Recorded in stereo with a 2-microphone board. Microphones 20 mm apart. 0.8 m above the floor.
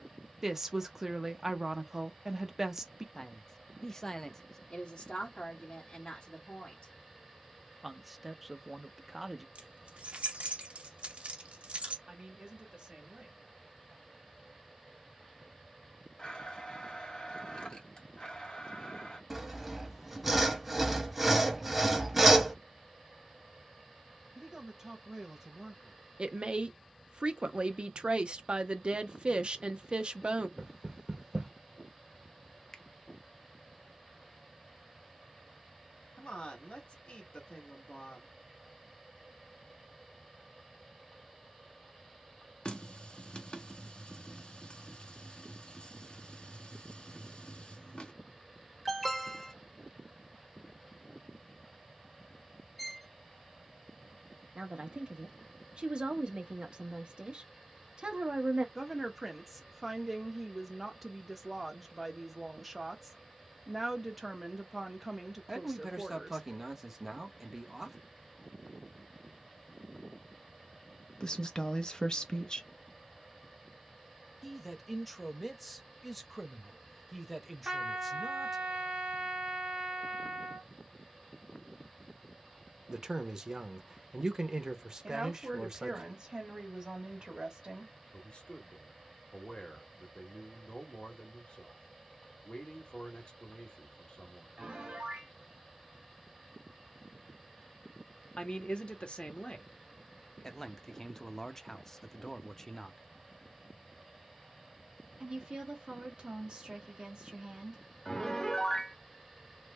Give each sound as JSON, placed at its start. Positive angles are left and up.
{"t": 0.4, "sound": "a woman speaking", "side_deg": -20, "distance_m": 0.6}
{"t": 3.1, "sound": "a man speaking", "side_deg": 25, "distance_m": 0.6}
{"t": 4.7, "sound": "a woman speaking", "side_deg": 60, "distance_m": 1.6}
{"t": 7.8, "sound": "a man speaking", "side_deg": 0, "distance_m": 0.6}
{"t": 9.6, "sound": "keys jangling", "side_deg": -75, "distance_m": 1.0}
{"t": 12.1, "sound": "a man speaking", "side_deg": -45, "distance_m": 1.4}
{"t": 16.2, "sound": "a blender", "side_deg": 45, "distance_m": 1.4}
{"t": 19.3, "sound": "sawing", "side_deg": -15, "distance_m": 0.8}
{"t": 24.4, "sound": "a man speaking", "side_deg": -25, "distance_m": 1.2}
{"t": 26.2, "sound": "a woman speaking", "side_deg": -50, "distance_m": 0.6}
{"t": 30.6, "sound": "knocking", "side_deg": -40, "distance_m": 1.0}
{"t": 32.7, "sound": "a finger snap", "side_deg": 45, "distance_m": 0.6}
{"t": 36.2, "sound": "a woman speaking", "side_deg": 65, "distance_m": 1.3}
{"t": 42.6, "sound": "a running tap", "side_deg": 60, "distance_m": 0.8}
{"t": 48.9, "sound": "an alarm", "side_deg": 10, "distance_m": 0.9}
{"t": 52.8, "sound": "a violin", "side_deg": -5, "distance_m": 0.7}
{"t": 54.5, "sound": "a woman speaking", "side_deg": -40, "distance_m": 1.0}
{"t": 58.8, "sound": "a woman speaking", "side_deg": 5, "distance_m": 0.8}
{"t": 65.5, "sound": "a man speaking", "side_deg": -15, "distance_m": 0.9}
{"t": 71.2, "sound": "a woman speaking", "side_deg": 40, "distance_m": 0.7}
{"t": 74.4, "sound": "a man speaking", "side_deg": 0, "distance_m": 0.8}
{"t": 77.7, "sound": "a trumpet", "side_deg": -50, "distance_m": 1.5}
{"t": 82.9, "sound": "a man speaking", "side_deg": -30, "distance_m": 0.8}
{"t": 85.0, "sound": "a woman speaking", "side_deg": -40, "distance_m": 1.4}
{"t": 88.1, "sound": "a man speaking", "side_deg": 65, "distance_m": 1.6}
{"t": 94.6, "sound": "a piano", "side_deg": -90, "distance_m": 1.2}
{"t": 98.4, "sound": "a man speaking", "side_deg": 55, "distance_m": 0.9}
{"t": 100.4, "sound": "a man speaking", "side_deg": 15, "distance_m": 0.5}
{"t": 105.2, "sound": "a woman speaking", "side_deg": -45, "distance_m": 1.4}
{"t": 108.0, "sound": "a piano", "side_deg": 15, "distance_m": 0.5}